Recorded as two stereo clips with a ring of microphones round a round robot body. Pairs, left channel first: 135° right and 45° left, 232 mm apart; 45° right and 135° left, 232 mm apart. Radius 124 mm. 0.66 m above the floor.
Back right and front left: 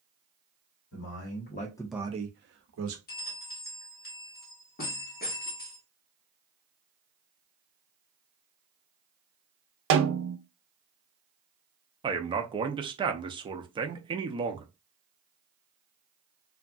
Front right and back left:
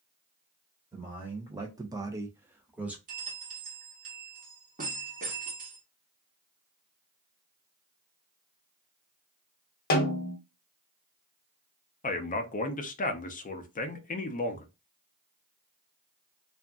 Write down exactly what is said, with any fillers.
The mind, like the body, grows I am not going to stand this sort of thing any longer.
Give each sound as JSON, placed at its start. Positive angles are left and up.
{"t": 0.9, "sound": "a man speaking", "azimuth_deg": -145, "distance_m": 1.2}
{"t": 3.1, "sound": "a bell", "azimuth_deg": -175, "distance_m": 1.1}
{"t": 9.9, "sound": "a snare drum", "azimuth_deg": 5, "distance_m": 0.5}
{"t": 12.0, "sound": "a man speaking", "azimuth_deg": -15, "distance_m": 0.6}